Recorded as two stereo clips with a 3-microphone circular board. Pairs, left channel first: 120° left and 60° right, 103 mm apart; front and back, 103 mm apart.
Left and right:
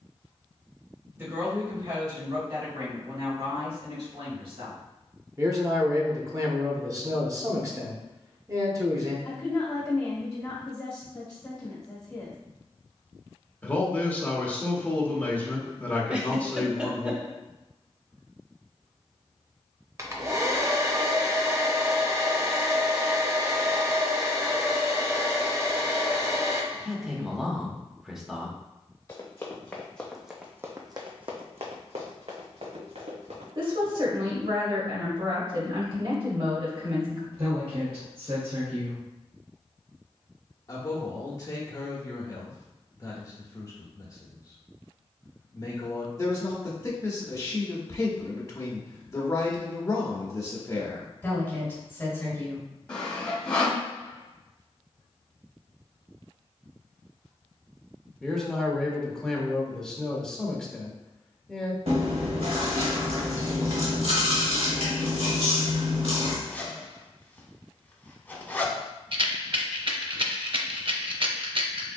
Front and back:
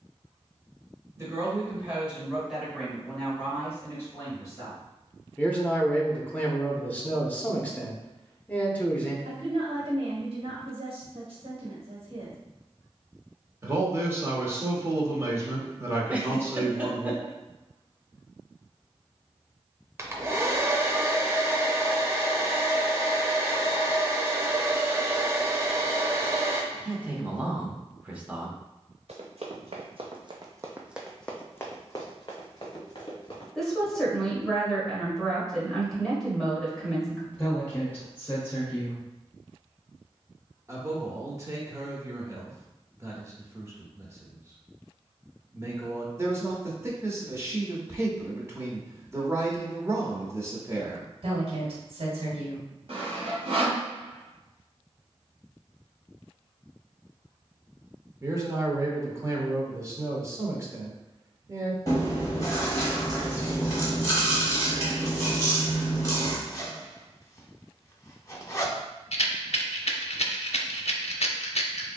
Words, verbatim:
The girl who composed and wrote that agreement will now rise and explain herself. Fears and I were able to clamber over the snow to some extent, and to examine. I could not like a man who did not possess such sentiments as his. At all this, I was so full of amazement that I could not say one word. Can't take him along, Chris thought. This was certainly rather an abrupt and unconnected mode of commencing. Delicate, said Sir Hugh. Above all, take care of your health. That is the first of lessons. May God... There was not the thickness of a sheet of paper between the right and the wrong of this affair. Delicate, said Sir Hugh. Fears and I were able to clamber over the snow to some extent, and...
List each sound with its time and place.
1.2 s a woman speaking: 125° right, 1.8 m; by 4.8 s 55° right, 2.5 m
5.4 s a man speaking: 65° right, 0.8 m
9.2 s a woman speaking: 175° right, 1.5 m
13.6 s a man speaking: 165° left, 0.9 m
16.1 s a giggle: 125° right, 0.7 m
20.0 s a hair dryer: 115° right, 0.6 m
26.7 s a man speaking: 140° right, 0.8 m
29.1 s running footsteps: straight behind, 1.4 m; by 33.5 s 40° right, 2 m
33.5 s a woman speaking: 85° right, 1.5 m
37.3 s a woman speaking: 70° right, 1.3 m
40.7 s a man speaking: 140° left, 1.1 m
46.2 s a man speaking: 140° left, 0.8 m
51.2 s a woman speaking: 175° right, 1.7 m
52.9 s sawing: 160° right, 1.5 m
58.2 s a man speaking: 160° right, 0.9 m
61.9 s chewing: 55° right, 1.3 m
66.5 s a zipper: 50° left, 0.8 m
69.1 s a rattle: 20° right, 0.5 m